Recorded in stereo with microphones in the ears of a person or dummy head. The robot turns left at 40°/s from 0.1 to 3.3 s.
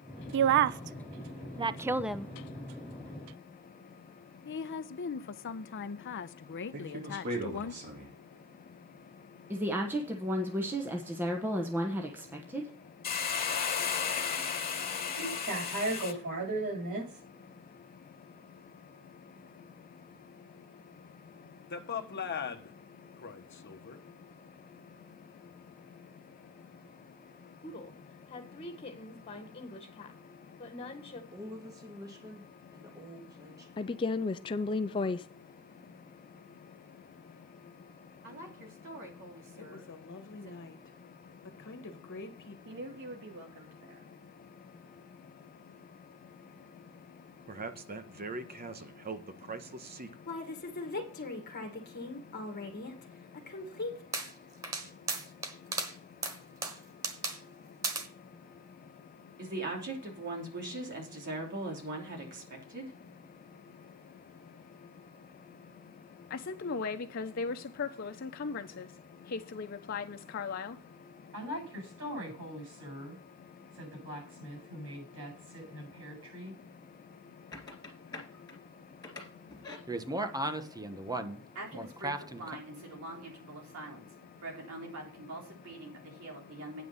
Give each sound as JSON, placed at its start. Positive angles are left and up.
{"t": 0.3, "sound": "a woman speaking", "side_deg": -75, "distance_m": 0.6}
{"t": 4.5, "sound": "a woman speaking", "side_deg": 65, "distance_m": 0.7}
{"t": 6.7, "sound": "a man speaking", "side_deg": -55, "distance_m": 3.0}
{"t": 9.5, "sound": "a woman speaking", "side_deg": -10, "distance_m": 1.0}
{"t": 13.0, "sound": "a hiss", "side_deg": 45, "distance_m": 1.9}
{"t": 15.1, "sound": "a woman speaking", "side_deg": -55, "distance_m": 7.5}
{"t": 21.7, "sound": "a man speaking", "side_deg": 55, "distance_m": 1.3}
{"t": 27.6, "sound": "a woman speaking", "side_deg": 30, "distance_m": 1.5}
{"t": 31.3, "sound": "a woman speaking", "side_deg": -20, "distance_m": 1.7}
{"t": 33.8, "sound": "a woman speaking", "side_deg": 25, "distance_m": 0.5}
{"t": 38.2, "sound": "a woman speaking", "side_deg": -70, "distance_m": 3.0}
{"t": 39.6, "sound": "a woman speaking", "side_deg": 65, "distance_m": 1.6}
{"t": 42.6, "sound": "a woman speaking", "side_deg": -70, "distance_m": 2.5}
{"t": 47.5, "sound": "a man speaking", "side_deg": -45, "distance_m": 1.2}
{"t": 50.3, "sound": "a woman speaking", "side_deg": 50, "distance_m": 1.9}
{"t": 54.1, "sound": "a pop", "side_deg": -20, "distance_m": 1.3}
{"t": 59.4, "sound": "a woman speaking", "side_deg": -60, "distance_m": 3.5}
{"t": 66.3, "sound": "a woman speaking", "side_deg": 50, "distance_m": 0.9}
{"t": 71.3, "sound": "a woman speaking", "side_deg": -90, "distance_m": 8.0}
{"t": 77.5, "sound": "a squeak", "side_deg": 20, "distance_m": 2.0}
{"t": 79.9, "sound": "a man speaking", "side_deg": -15, "distance_m": 1.3}
{"t": 81.5, "sound": "a woman speaking", "side_deg": -85, "distance_m": 4.0}